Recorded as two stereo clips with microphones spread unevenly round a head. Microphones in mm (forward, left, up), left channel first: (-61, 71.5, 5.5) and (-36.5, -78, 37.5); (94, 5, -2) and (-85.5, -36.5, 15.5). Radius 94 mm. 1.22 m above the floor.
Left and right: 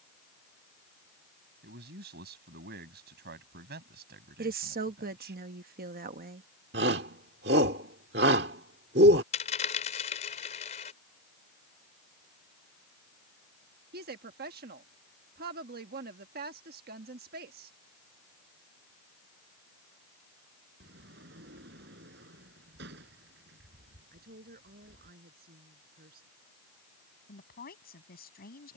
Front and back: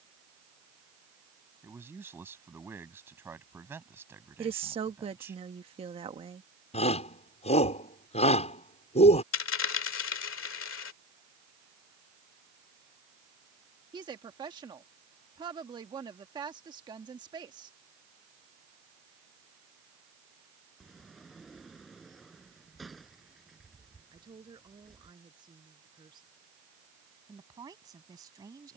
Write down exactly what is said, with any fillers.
It was useless for the Whigs to try to prevent this degradation. It is so good to know you feel that way. He's a professional, probably one of the fastest guns in space. I told her all I had seen of the person. And the points of this strange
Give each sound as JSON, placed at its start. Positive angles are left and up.
{"t": 1.6, "sound": "a man speaking", "azimuth_deg": -90}
{"t": 4.4, "sound": "a woman speaking", "azimuth_deg": -105}
{"t": 6.7, "sound": "a shout", "azimuth_deg": -45}
{"t": 9.3, "sound": "a dropped coin", "azimuth_deg": 35}
{"t": 13.9, "sound": "a woman speaking", "azimuth_deg": -100}
{"t": 20.8, "sound": "a sliding door", "azimuth_deg": -80}
{"t": 24.1, "sound": "a woman speaking", "azimuth_deg": -100}
{"t": 27.3, "sound": "a woman speaking", "azimuth_deg": 120}